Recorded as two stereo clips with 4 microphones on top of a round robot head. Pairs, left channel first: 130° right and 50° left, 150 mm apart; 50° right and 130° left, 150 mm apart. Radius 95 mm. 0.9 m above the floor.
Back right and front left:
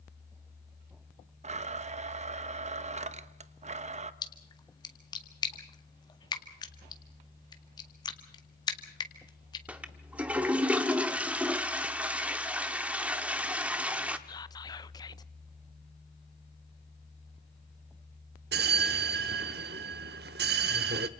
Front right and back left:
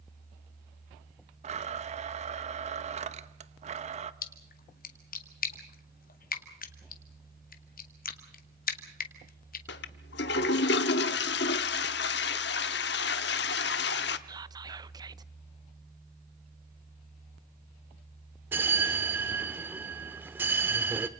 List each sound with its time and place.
1.4 s a blender: 90° left, 0.9 m
4.2 s a splash: 70° right, 1.9 m
9.7 s a toilet flushing: 35° right, 0.8 m
14.3 s whispering: straight behind, 0.8 m
18.5 s a bell: 55° left, 0.7 m